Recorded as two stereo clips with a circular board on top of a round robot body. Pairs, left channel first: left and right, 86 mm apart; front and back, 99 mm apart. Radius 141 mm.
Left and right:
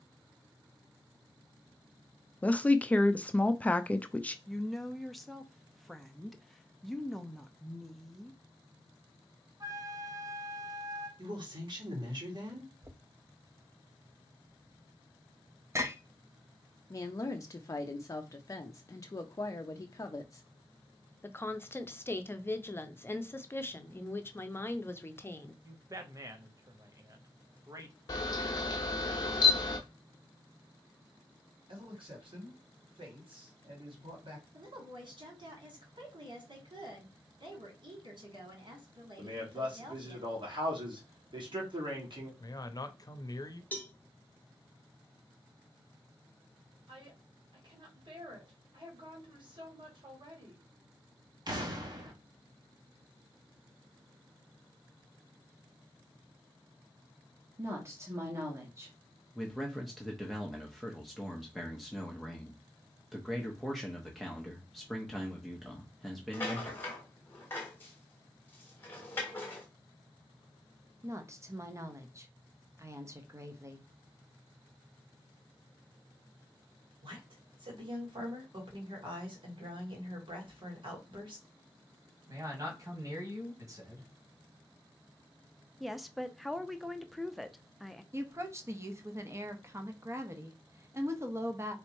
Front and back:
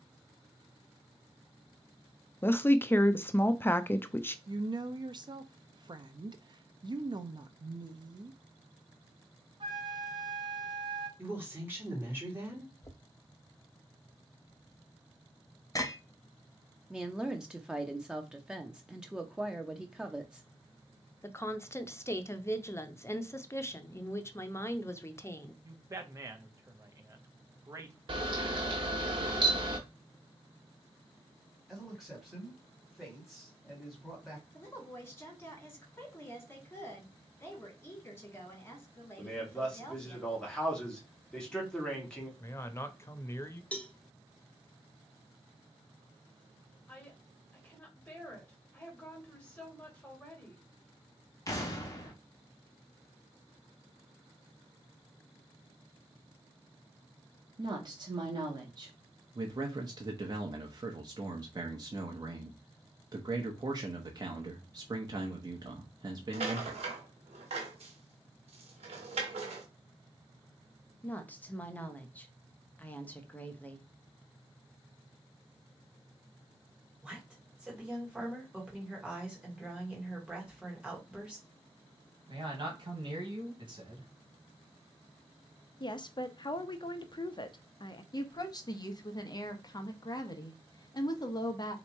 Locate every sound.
2.4 s a woman speaking: 35° left, 0.6 m
4.5 s a woman speaking: straight behind, 0.7 m
9.6 s a flute: 140° right, 0.9 m
11.2 s a woman speaking: 115° right, 2 m
12.8 s knocking: 45° right, 0.8 m
16.9 s a woman speaking: 105° left, 0.6 m
21.2 s a woman speaking: 45° left, 0.8 m
25.6 s a man speaking: 130° right, 1.0 m
28.1 s a camera shutter: 140° left, 0.7 m
31.7 s a man speaking: 90° right, 2.5 m
34.5 s a woman speaking: 70° right, 2.5 m
39.2 s a man speaking: 80° right, 2 m
42.4 s a man speaking: 60° left, 0.8 m
43.7 s a cowbell: 55° left, 0.9 m
46.9 s a woman speaking: 80° right, 2.5 m
51.5 s an explosion: 55° right, 1.3 m
57.6 s a woman speaking: 145° right, 1.4 m
59.4 s a man speaking: 175° right, 1.0 m
66.3 s a rattle: 160° left, 1.1 m
71.0 s a woman speaking: 65° right, 1.0 m
77.0 s a woman speaking: 100° right, 2.5 m
82.3 s a man speaking: 140° right, 2 m
85.8 s a woman speaking: straight ahead, 0.8 m
88.1 s a woman speaking: 40° right, 1.0 m